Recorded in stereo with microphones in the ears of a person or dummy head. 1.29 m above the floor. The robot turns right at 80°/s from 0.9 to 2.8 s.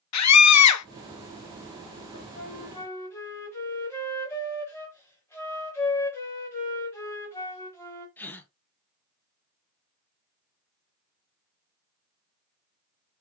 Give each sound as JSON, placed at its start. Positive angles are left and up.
{"t": 0.1, "sound": "a scream", "side_deg": 75, "distance_m": 0.6}
{"t": 2.1, "sound": "a flute", "azimuth_deg": 115, "distance_m": 1.3}
{"t": 8.2, "sound": "a gasp", "side_deg": 5, "distance_m": 0.8}